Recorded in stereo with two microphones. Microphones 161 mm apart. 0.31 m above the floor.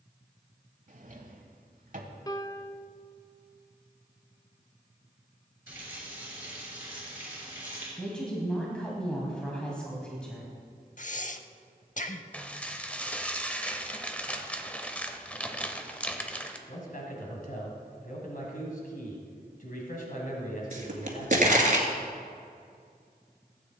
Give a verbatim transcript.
Nature did not cut me out for a high school teacher. Once back at the hotel, I opened my Koo's key to refresh my memory as to the exact...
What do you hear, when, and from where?
0.9 s a drawer: 55° right (ahead or behind), 1.1 m
2.3 s a piano: 25° left (ahead or behind), 0.6 m
5.7 s a running tap: 10° right (ahead or behind), 4 m
8.0 s a woman speaking: 5° left (ahead or behind), 2.0 m
11.0 s breathing: 50° left (ahead or behind), 0.6 m
12.3 s dishes clattering: 10° left (ahead or behind), 0.8 m
16.7 s a man speaking: 60° left (ahead or behind), 2 m
20.7 s a pop: 55° right (ahead or behind), 1.5 m